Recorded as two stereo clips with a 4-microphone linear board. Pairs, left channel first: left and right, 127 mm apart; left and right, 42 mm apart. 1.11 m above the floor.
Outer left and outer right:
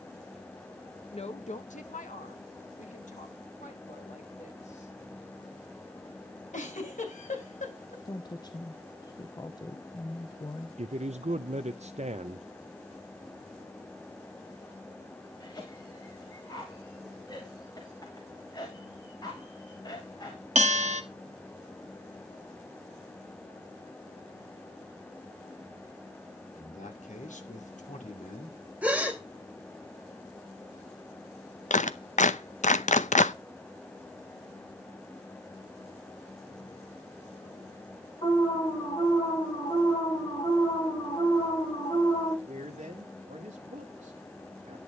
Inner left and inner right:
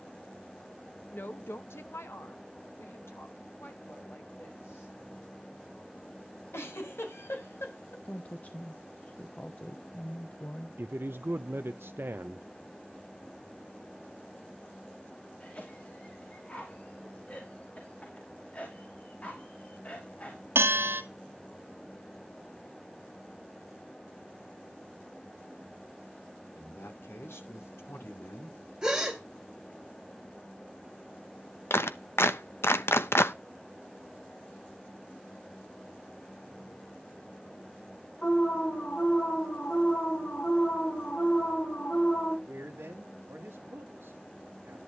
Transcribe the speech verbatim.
No, don't take my arm. We can talk right there like this. Don't touch me, she faltered. Why? If it is good, let it stand. With twenty men. Here then are his books.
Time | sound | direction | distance
1.1 | a woman speaking | 50° left (ahead or behind) | 1.1 m
6.5 | a giggle | 80° left | 3.5 m
8.1 | a woman speaking | 35° left (ahead or behind) | 0.9 m
10.8 | a man speaking | 65° right (ahead or behind) | 0.5 m
15.4 | a cough | 35° left (ahead or behind) | 3 m
20.6 | a bell | 70° right (ahead or behind) | 1.9 m
26.6 | a man speaking | 80° left | 2.5 m
28.8 | a gasp | 10° right (ahead or behind) | 2.5 m
31.7 | a clap | 75° left (ahead or behind) | 0.7 m
38.2 | an alarm | 65° left (ahead or behind) | 6 m
42.5 | a man speaking | 70° right (ahead or behind) | 1.8 m